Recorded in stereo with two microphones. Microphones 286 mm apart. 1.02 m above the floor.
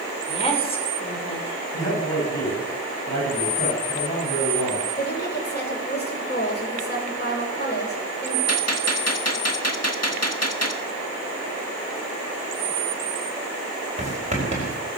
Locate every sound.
0.3 s a woman speaking: 20° left (ahead or behind), 4 m
1.7 s a man speaking: 60° left (ahead or behind), 8 m
5.0 s a woman speaking: 35° left (ahead or behind), 4 m
8.5 s a gunshot: 60° left (ahead or behind), 1.3 m
14.0 s writing: 25° right (ahead or behind), 4.5 m